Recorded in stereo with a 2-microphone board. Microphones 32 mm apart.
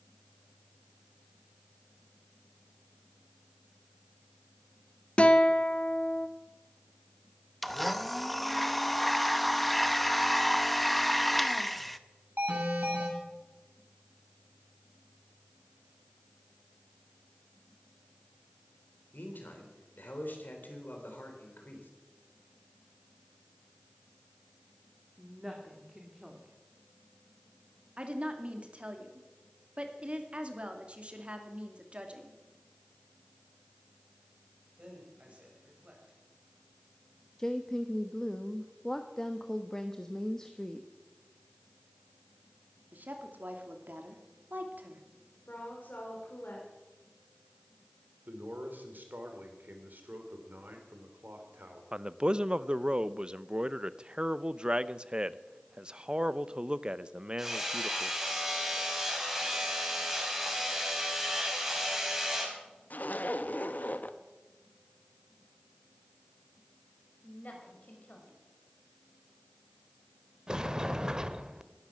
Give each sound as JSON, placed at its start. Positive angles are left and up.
{"t": 5.2, "sound": "a guitar", "side_deg": 40, "distance_m": 1.0}
{"t": 7.6, "sound": "a blender", "side_deg": 0, "distance_m": 0.8}
{"t": 12.4, "sound": "an alarm", "side_deg": -75, "distance_m": 9.0}
{"t": 19.1, "sound": "a man speaking", "side_deg": 75, "distance_m": 3.5}
{"t": 25.2, "sound": "a woman speaking", "side_deg": -15, "distance_m": 2.0}
{"t": 28.0, "sound": "a woman speaking", "side_deg": -40, "distance_m": 2.5}
{"t": 34.8, "sound": "a man speaking", "side_deg": -35, "distance_m": 6.0}
{"t": 37.4, "sound": "a woman speaking", "side_deg": 15, "distance_m": 0.9}
{"t": 42.9, "sound": "a woman speaking", "side_deg": -70, "distance_m": 2.5}
{"t": 45.5, "sound": "a woman speaking", "side_deg": 75, "distance_m": 3.5}
{"t": 48.3, "sound": "a man speaking", "side_deg": -70, "distance_m": 3.5}
{"t": 51.9, "sound": "a man speaking", "side_deg": -30, "distance_m": 0.6}
{"t": 57.4, "sound": "hammering", "side_deg": -10, "distance_m": 4.5}
{"t": 62.9, "sound": "a zipper", "side_deg": 60, "distance_m": 0.9}
{"t": 67.2, "sound": "a woman speaking", "side_deg": 55, "distance_m": 5.0}
{"t": 70.5, "sound": "a sliding door", "side_deg": -25, "distance_m": 0.9}